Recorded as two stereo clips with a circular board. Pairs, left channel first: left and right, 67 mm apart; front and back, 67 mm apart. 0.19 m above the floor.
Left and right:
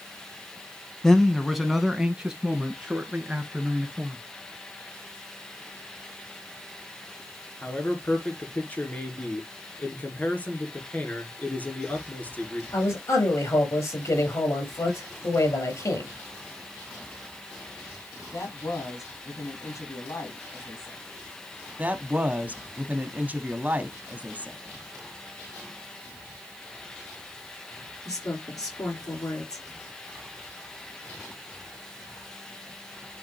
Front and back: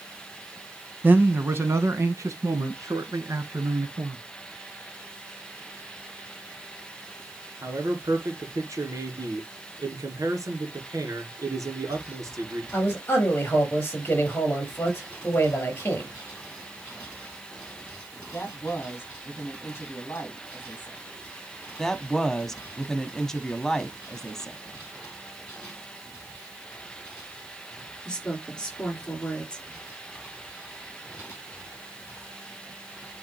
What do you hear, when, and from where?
1.0 s a man speaking: 165° left, 1.0 m; by 4.2 s 160° right, 2.5 m
7.6 s a man speaking: 155° left, 2.5 m
12.7 s a man speaking: 60° left, 4.5 m
18.3 s a woman speaking: 60° left, 5.5 m
21.8 s a woman speaking: 70° right, 1.1 m
28.1 s a woman speaking: 75° left, 3.5 m